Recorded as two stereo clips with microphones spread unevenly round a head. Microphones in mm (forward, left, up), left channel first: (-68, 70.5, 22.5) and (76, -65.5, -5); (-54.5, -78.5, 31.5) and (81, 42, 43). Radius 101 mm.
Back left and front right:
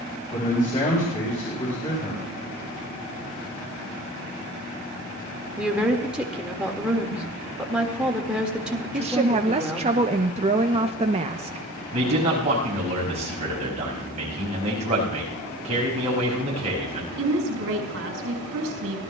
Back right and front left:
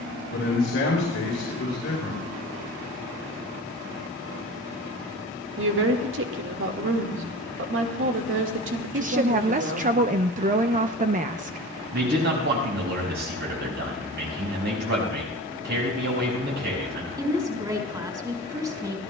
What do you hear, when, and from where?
0.3 s a man speaking: 170° right, 4.5 m
5.6 s a woman speaking: 40° left, 1.8 m
8.9 s a woman speaking: 5° left, 0.7 m
11.9 s a man speaking: 15° left, 6 m
17.1 s a woman speaking: 25° right, 5 m